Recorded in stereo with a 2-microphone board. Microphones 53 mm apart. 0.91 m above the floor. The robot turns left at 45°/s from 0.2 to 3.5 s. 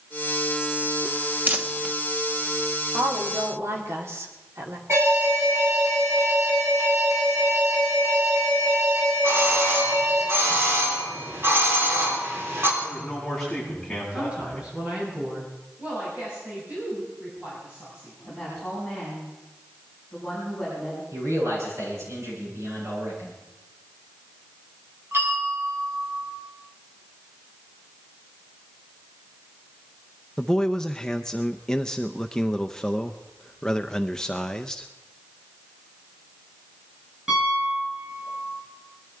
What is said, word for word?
Ollie don't like us at last. There's no more sleep in camp. Sometimes when I am bored. Well, I guess they do, replied the saucy one. But that tall man, the one who had led... He realizes that he's injured you beyond all reckoning. The boy was a handsome, innocent-looking little fellow, rather undersized.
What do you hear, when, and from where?
1.5 s crumpling: 35° right (ahead or behind), 1.0 m; by 1.9 s 15° right (ahead or behind), 1.0 m
2.9 s a woman speaking: 75° right (ahead or behind), 3 m; by 4.8 s 60° right (ahead or behind), 3 m
4.9 s an alarm: 55° right (ahead or behind), 9.5 m
9.2 s a doorbell: 50° right (ahead or behind), 3.5 m
12.8 s a man speaking: 5° left (ahead or behind), 10 m
14.1 s a woman speaking: 25° right (ahead or behind), 8 m
15.8 s a woman speaking: 30° right (ahead or behind), 6 m
18.3 s a woman speaking: centre (ahead or behind), 6.5 m
21.1 s a man speaking: 60° right (ahead or behind), 9.5 m
25.1 s a bell: 50° right (ahead or behind), 8 m
30.4 s a man speaking: 10° left (ahead or behind), 0.5 m
37.3 s a piano: 10° right (ahead or behind), 9 m